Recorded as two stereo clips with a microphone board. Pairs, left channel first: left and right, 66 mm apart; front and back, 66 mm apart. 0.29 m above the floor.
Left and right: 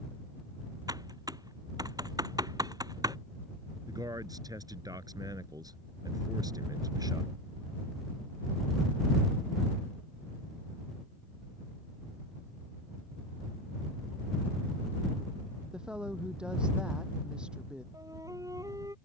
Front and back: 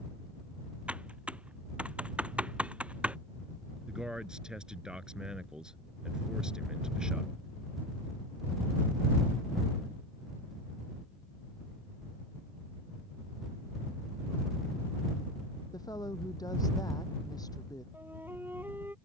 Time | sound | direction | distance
0.9 | typing on a keyboard | 110° right | ?
3.9 | a man speaking | 105° right | ?
15.7 | a woman speaking | 15° right | ?
17.9 | a flute | 120° right | ?